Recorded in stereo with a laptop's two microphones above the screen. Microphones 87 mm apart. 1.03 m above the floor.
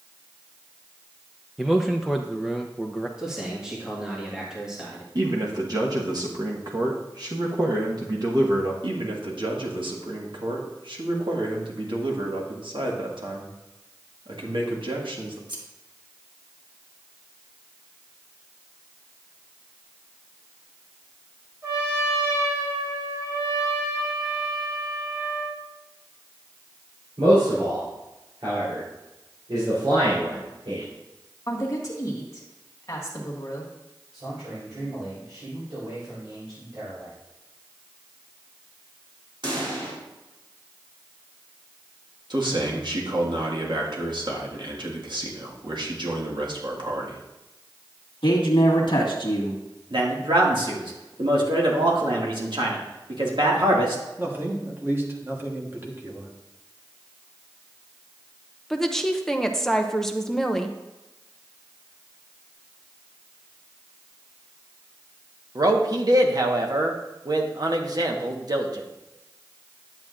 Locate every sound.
1.6 s a man speaking: centre (ahead or behind), 0.6 m
3.2 s a man speaking: 10° right (ahead or behind), 1.6 m
5.2 s a man speaking: 50° right (ahead or behind), 1.2 m
8.8 s a man speaking: 80° right, 1.6 m
15.5 s scissors: 65° right (ahead or behind), 1.5 m
21.6 s a trumpet: 40° right (ahead or behind), 2.0 m
27.2 s a man speaking: 70° right (ahead or behind), 3.5 m
31.5 s a woman speaking: 40° left (ahead or behind), 1.7 m
34.1 s a man speaking: 45° right (ahead or behind), 4 m
39.4 s a pop: 75° right (ahead or behind), 3 m
42.3 s a man speaking: 65° right (ahead or behind), 1.8 m
48.2 s a man speaking: 80° left, 1.6 m
49.9 s a man speaking: 70° right (ahead or behind), 1.9 m
54.2 s a man speaking: 30° right (ahead or behind), 1.3 m
58.7 s a woman speaking: 5° left (ahead or behind), 0.6 m
65.5 s a man speaking: 50° right (ahead or behind), 1.1 m